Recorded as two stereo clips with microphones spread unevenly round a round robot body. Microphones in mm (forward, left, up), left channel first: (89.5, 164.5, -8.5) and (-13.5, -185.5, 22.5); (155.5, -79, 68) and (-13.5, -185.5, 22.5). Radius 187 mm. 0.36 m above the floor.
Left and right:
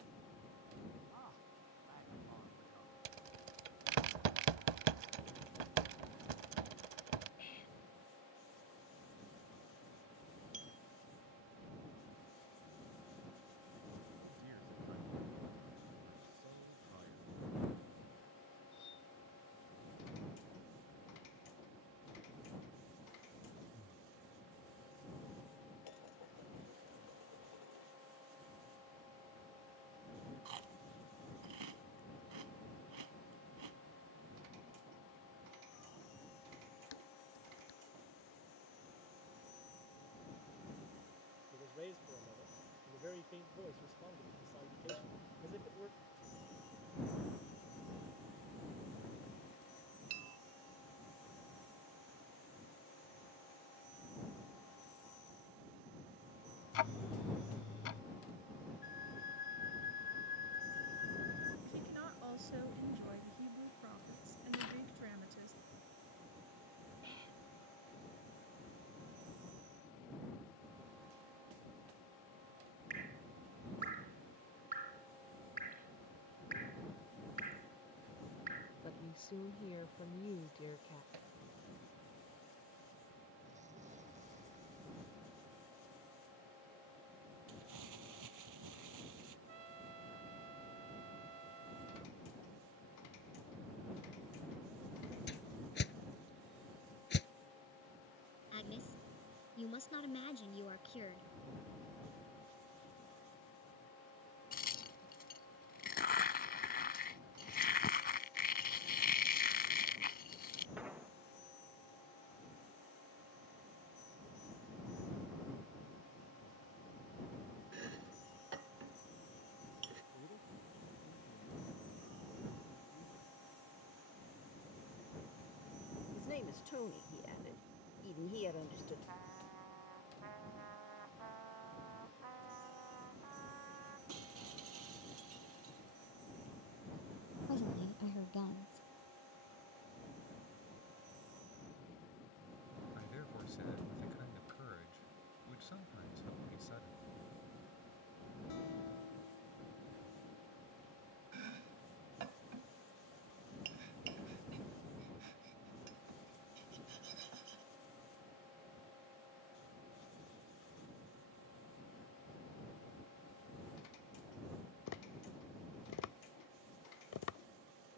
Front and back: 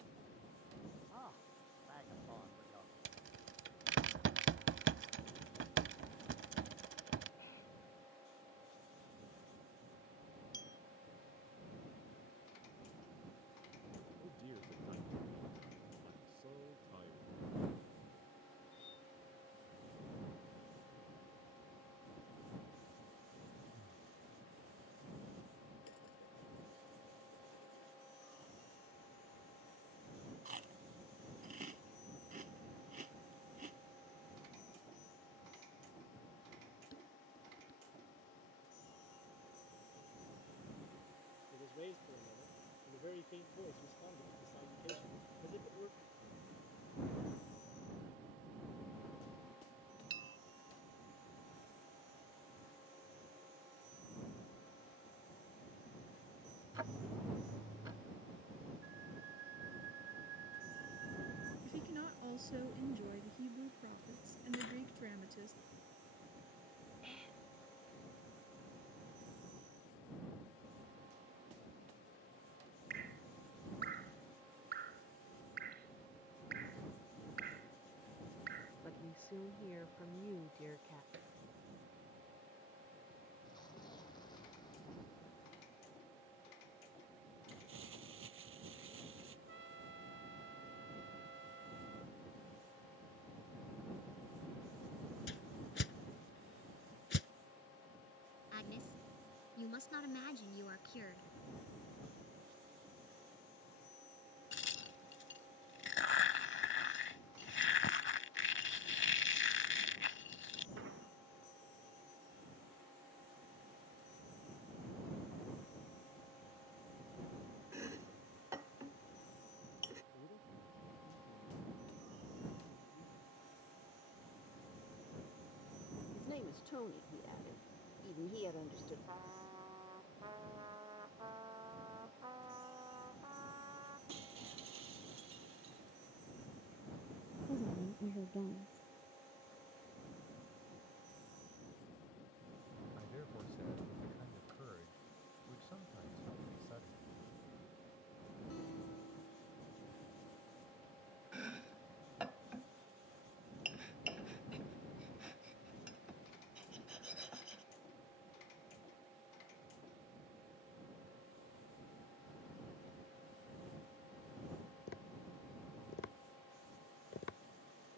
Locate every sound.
1.1 s a man speaking: 65° right
3.0 s a rattle: 120° right
7.4 s whispering: 120° left
10.5 s a bell: 35° right
14.2 s a man speaking: 85° right
18.7 s cutlery clinking: 30° left
23.7 s breathing: 170° left
25.8 s dishes clattering: 50° left
30.4 s chewing: 105° right
36.9 s dishes clattering: 100° left
41.5 s a man speaking: 10° right
44.9 s a cowbell: 115° right
50.1 s a bell: 150° right
56.7 s ticking: 130° left
58.8 s a flute: 140° left
61.6 s a woman speaking: 105° right
64.5 s a gunshot: 20° left
67.0 s whispering: straight behind
72.9 s dripping: 175° right
78.8 s a woman speaking: 130° left
81.1 s a microwave: 135° right
83.5 s an explosion: 35° right
87.5 s crumpling: 150° right
89.5 s a trumpet: 130° right
95.3 s a whoosh: 15° left
98.5 s a woman speaking: straight ahead
104.5 s a crack: 10° left
110.8 s an explosion: 170° left
117.7 s chopping: 130° right
120.1 s a man speaking: 20° left
126.1 s a woman speaking: 100° left
129.1 s a trumpet: 80° right
134.1 s breaking glass: 160° right
137.5 s a woman speaking: 115° left
142.9 s a man speaking: 125° left
148.5 s a guitar: 65° left
151.3 s chopping: 65° right
164.9 s tapping: 75° left